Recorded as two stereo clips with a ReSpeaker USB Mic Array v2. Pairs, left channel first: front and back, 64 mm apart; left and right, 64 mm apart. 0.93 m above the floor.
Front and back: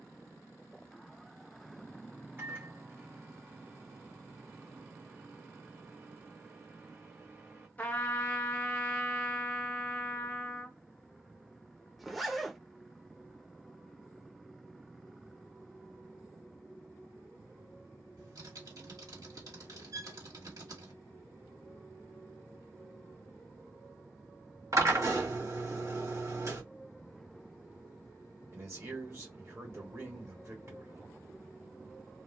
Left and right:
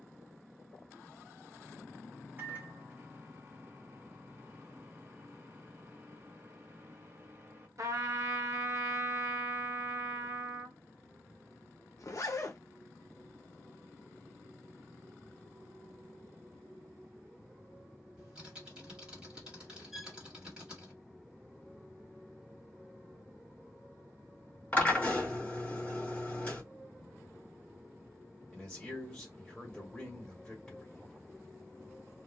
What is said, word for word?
In his ears, he heard the ring of victory.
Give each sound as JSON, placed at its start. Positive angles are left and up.
{"t": 2.4, "sound": "a microwave", "azimuth_deg": -135, "distance_m": 0.8}
{"t": 7.8, "sound": "a trumpet", "azimuth_deg": -60, "distance_m": 0.5}
{"t": 12.0, "sound": "a zipper", "azimuth_deg": 90, "distance_m": 0.5}
{"t": 18.2, "sound": "typing on a keyboard", "azimuth_deg": -165, "distance_m": 1.3}
{"t": 19.9, "sound": "a violin", "azimuth_deg": -175, "distance_m": 0.5}
{"t": 24.7, "sound": "a drill", "azimuth_deg": 155, "distance_m": 1.4}
{"t": 28.5, "sound": "a man speaking", "azimuth_deg": 165, "distance_m": 1.3}